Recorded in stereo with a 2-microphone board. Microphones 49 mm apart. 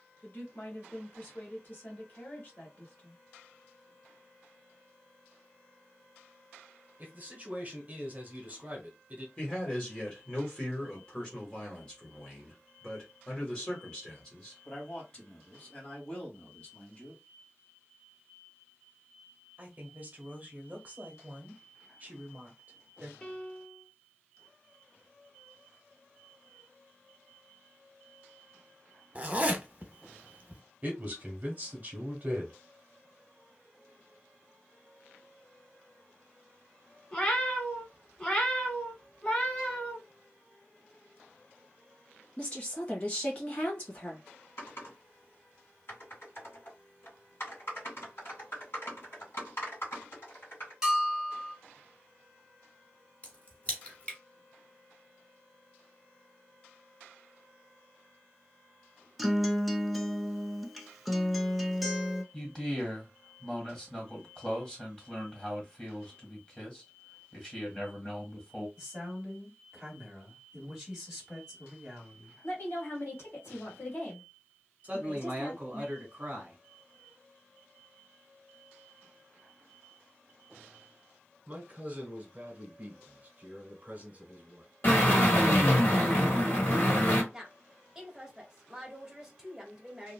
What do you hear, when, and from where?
0.2 s a woman speaking: 40° left (ahead or behind), 1.6 m
7.0 s a man speaking: 30° right (ahead or behind), 1.1 m
9.4 s a man speaking: 25° left (ahead or behind), 1.2 m
14.7 s a man speaking: 30° left (ahead or behind), 1.9 m
19.6 s a woman speaking: 35° right (ahead or behind), 1.0 m
23.2 s a piano: 20° left (ahead or behind), 0.7 m
29.1 s a zipper: 30° right (ahead or behind), 0.5 m
30.8 s a man speaking: 30° right (ahead or behind), 1.0 m
37.1 s a cat meowing: 20° left (ahead or behind), 1.1 m
42.4 s a woman speaking: 30° left (ahead or behind), 1.7 m
44.6 s typing on a keyboard: 55° left (ahead or behind), 2.5 m
50.8 s a bell: 10° right (ahead or behind), 0.8 m
53.2 s a crack: 30° left (ahead or behind), 1.0 m
59.2 s a guitar: centre (ahead or behind), 0.5 m
62.3 s a man speaking: 15° left (ahead or behind), 1.5 m
68.8 s a man speaking: 5° right (ahead or behind), 1.6 m
72.4 s a woman speaking: 55° left (ahead or behind), 1.8 m
74.8 s a man speaking: 30° right (ahead or behind), 1.1 m
81.5 s a man speaking: 30° right (ahead or behind), 1.3 m
84.8 s a drill: 45° left (ahead or behind), 1.8 m
87.3 s a woman speaking: 10° right (ahead or behind), 1.0 m